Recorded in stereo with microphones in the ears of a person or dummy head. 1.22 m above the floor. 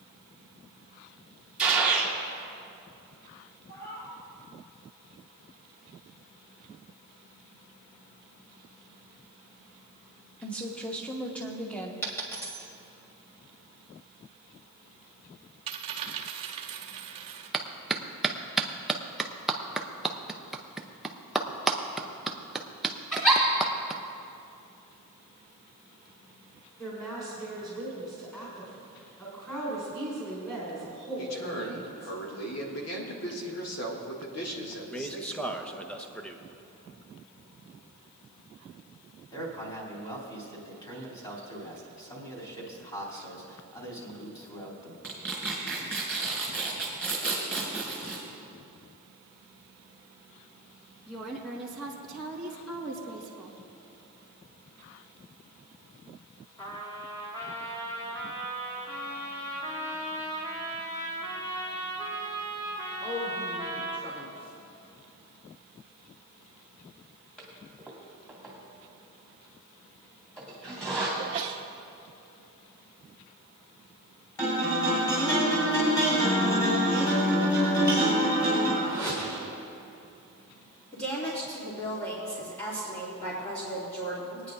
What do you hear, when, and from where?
1.6 s a gunshot: 5° right (ahead or behind), 2 m
3.7 s a cat meowing: 70° left (ahead or behind), 4 m
10.4 s a woman speaking: 5° left (ahead or behind), 1.2 m
12.0 s a dropped coin: 15° left (ahead or behind), 1.4 m
15.7 s a dropped coin: 35° right (ahead or behind), 0.8 m
17.5 s a clap: centre (ahead or behind), 0.6 m
23.1 s a giggle: 5° left (ahead or behind), 2.5 m
26.8 s a woman speaking: 15° left (ahead or behind), 4.5 m
31.2 s a man speaking: 75° left (ahead or behind), 2.5 m
34.9 s a man speaking: 10° left (ahead or behind), 1.0 m
39.3 s a man speaking: 25° left (ahead or behind), 3 m
45.0 s tearing paper: 5° left (ahead or behind), 3 m
51.1 s a woman speaking: centre (ahead or behind), 1.3 m
56.6 s a trumpet: 25° left (ahead or behind), 2 m
63.0 s a woman speaking: 30° left (ahead or behind), 2 m
67.4 s a toilet flushing: 5° left (ahead or behind), 2.5 m
71.2 s a sneeze: 30° right (ahead or behind), 0.6 m
74.4 s a guitar: 20° left (ahead or behind), 5 m
78.8 s a whoosh: 25° left (ahead or behind), 3.5 m
80.9 s a woman speaking: 25° left (ahead or behind), 2.5 m